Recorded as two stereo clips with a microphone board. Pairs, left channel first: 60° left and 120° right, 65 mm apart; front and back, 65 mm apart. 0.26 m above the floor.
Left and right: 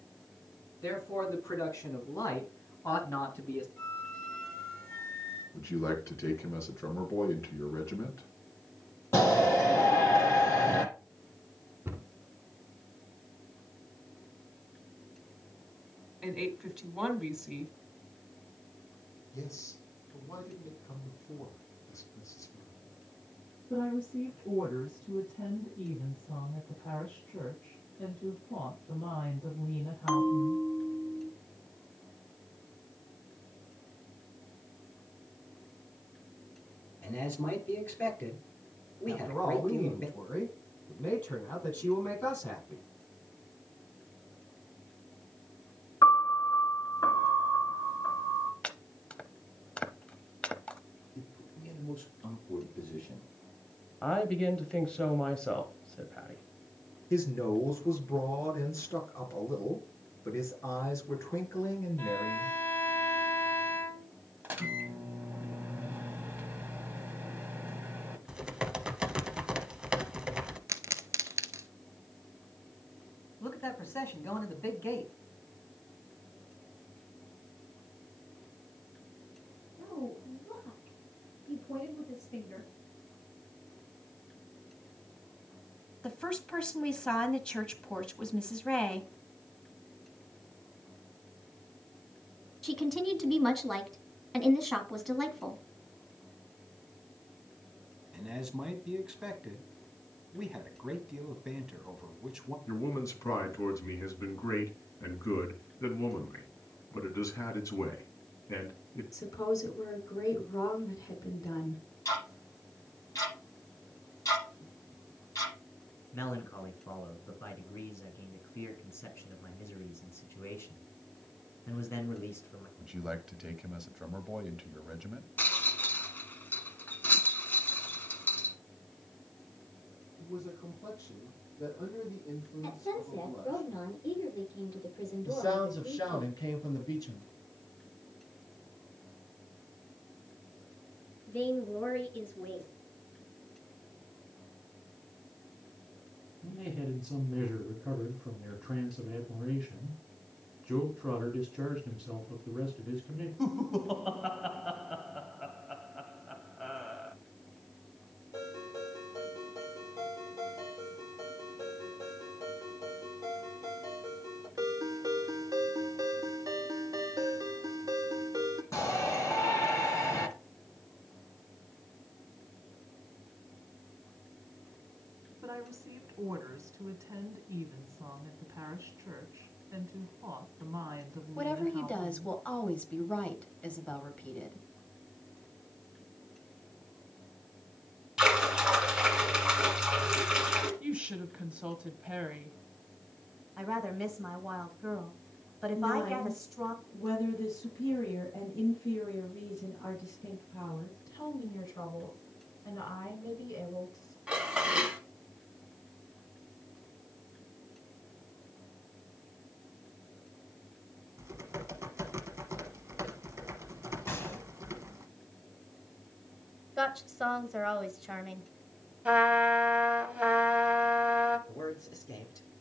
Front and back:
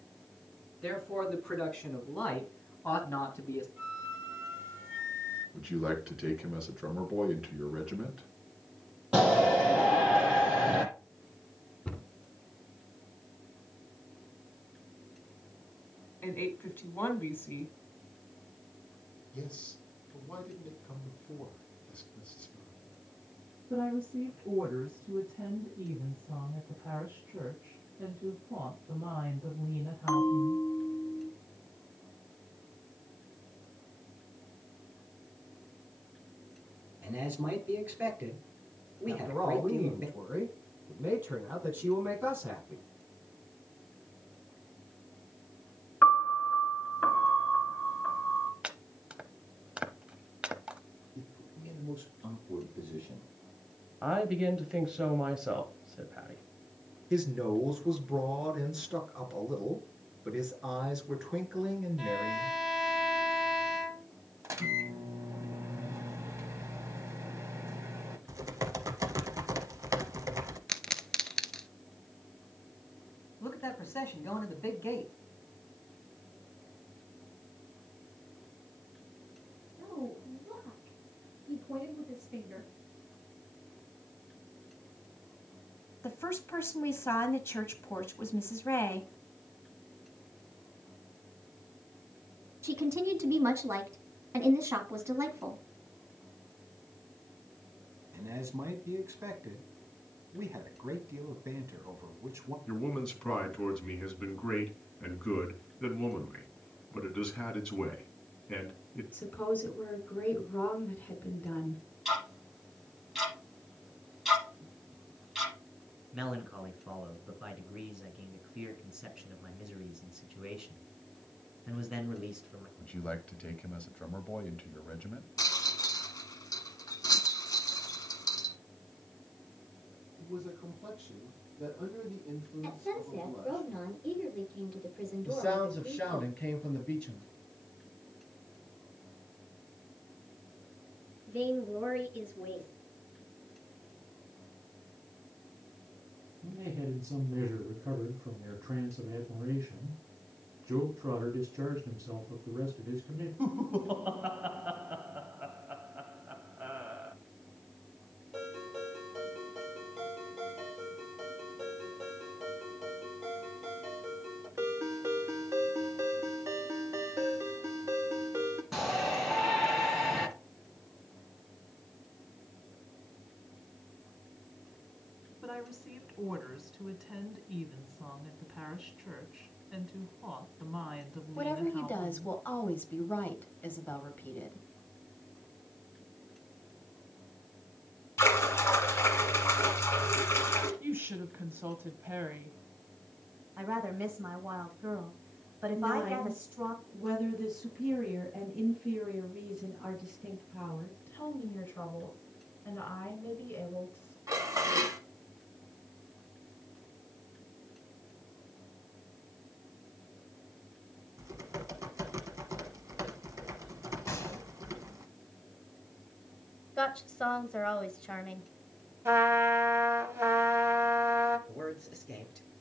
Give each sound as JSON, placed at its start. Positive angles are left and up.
{"t": 0.8, "sound": "a man speaking", "azimuth_deg": 95, "distance_m": 4.0}
{"t": 3.8, "sound": "a flute", "azimuth_deg": 120, "distance_m": 4.5}
{"t": 5.5, "sound": "a man speaking", "azimuth_deg": 100, "distance_m": 3.5}
{"t": 9.1, "sound": "a shout", "azimuth_deg": 105, "distance_m": 6.5}
{"t": 11.8, "sound": "a cupboard door", "azimuth_deg": -75, "distance_m": 1.1}
{"t": 16.2, "sound": "a woman speaking", "azimuth_deg": -40, "distance_m": 1.7}
{"t": 19.3, "sound": "a man speaking", "azimuth_deg": 70, "distance_m": 2.5}
{"t": 23.7, "sound": "a woman speaking", "azimuth_deg": 125, "distance_m": 5.5}
{"t": 30.1, "sound": "a bell", "azimuth_deg": -25, "distance_m": 1.3}
{"t": 37.0, "sound": "a man speaking", "azimuth_deg": 120, "distance_m": 4.5}
{"t": 39.1, "sound": "a man speaking", "azimuth_deg": 120, "distance_m": 7.0}
{"t": 46.0, "sound": "a piano", "azimuth_deg": 65, "distance_m": 1.8}
{"t": 48.6, "sound": "chopping", "azimuth_deg": 120, "distance_m": 0.6}
{"t": 51.1, "sound": "a man speaking", "azimuth_deg": 120, "distance_m": 4.0}
{"t": 54.0, "sound": "a woman speaking", "azimuth_deg": 120, "distance_m": 1.3}
{"t": 57.1, "sound": "a man speaking", "azimuth_deg": 100, "distance_m": 3.5}
{"t": 62.0, "sound": "a violin", "azimuth_deg": 100, "distance_m": 1.3}
{"t": 64.4, "sound": "a microwave", "azimuth_deg": -170, "distance_m": 1.3}
{"t": 68.3, "sound": "typing on a keyboard", "azimuth_deg": 165, "distance_m": 0.7}
{"t": 70.7, "sound": "a pop", "azimuth_deg": -80, "distance_m": 0.6}
{"t": 73.4, "sound": "a man speaking", "azimuth_deg": 30, "distance_m": 2.0}
{"t": 79.8, "sound": "a woman speaking", "azimuth_deg": 100, "distance_m": 4.5}
{"t": 86.0, "sound": "a woman speaking", "azimuth_deg": -10, "distance_m": 1.5}
{"t": 92.6, "sound": "a woman speaking", "azimuth_deg": 150, "distance_m": 1.9}
{"t": 98.1, "sound": "a man speaking", "azimuth_deg": 165, "distance_m": 1.5}
{"t": 102.7, "sound": "a man speaking", "azimuth_deg": 80, "distance_m": 3.0}
{"t": 109.1, "sound": "a woman speaking", "azimuth_deg": 60, "distance_m": 3.0}
{"t": 112.0, "sound": "ticking", "azimuth_deg": 95, "distance_m": 7.5}
{"t": 116.1, "sound": "a man speaking", "azimuth_deg": 105, "distance_m": 2.5}
{"t": 122.8, "sound": "a man speaking", "azimuth_deg": -50, "distance_m": 1.1}
{"t": 125.4, "sound": "a rattle", "azimuth_deg": 5, "distance_m": 0.8}
{"t": 130.2, "sound": "a man speaking", "azimuth_deg": 100, "distance_m": 6.0}
{"t": 132.6, "sound": "a woman speaking", "azimuth_deg": 90, "distance_m": 5.0}
{"t": 135.2, "sound": "a man speaking", "azimuth_deg": 80, "distance_m": 4.0}
{"t": 141.3, "sound": "a woman speaking", "azimuth_deg": 120, "distance_m": 3.5}
{"t": 146.4, "sound": "a man speaking", "azimuth_deg": 150, "distance_m": 2.5}
{"t": 153.4, "sound": "laughter", "azimuth_deg": 155, "distance_m": 1.4}
{"t": 158.3, "sound": "a ringtone", "azimuth_deg": 90, "distance_m": 5.0}
{"t": 164.6, "sound": "a ringtone", "azimuth_deg": -135, "distance_m": 1.4}
{"t": 168.7, "sound": "a shout", "azimuth_deg": 95, "distance_m": 3.0}
{"t": 175.4, "sound": "a woman speaking", "azimuth_deg": -105, "distance_m": 1.5}
{"t": 181.4, "sound": "a woman speaking", "azimuth_deg": 15, "distance_m": 1.1}
{"t": 188.2, "sound": "a splash", "azimuth_deg": -40, "distance_m": 1.4}
{"t": 190.8, "sound": "a woman speaking", "azimuth_deg": -175, "distance_m": 1.2}
{"t": 193.6, "sound": "a woman speaking", "azimuth_deg": 150, "distance_m": 1.8}
{"t": 195.8, "sound": "a woman speaking", "azimuth_deg": 100, "distance_m": 4.5}
{"t": 201.1, "sound": "a woman speaking", "azimuth_deg": 60, "distance_m": 3.0}
{"t": 204.3, "sound": "dishes clattering", "azimuth_deg": 165, "distance_m": 1.4}
{"t": 211.2, "sound": "typing on a keyboard", "azimuth_deg": -155, "distance_m": 1.0}
{"t": 214.1, "sound": "a gunshot", "azimuth_deg": 25, "distance_m": 0.8}
{"t": 216.8, "sound": "a woman speaking", "azimuth_deg": -50, "distance_m": 0.9}
{"t": 219.1, "sound": "a trumpet", "azimuth_deg": 180, "distance_m": 1.0}
{"t": 221.5, "sound": "a man speaking", "azimuth_deg": 85, "distance_m": 4.0}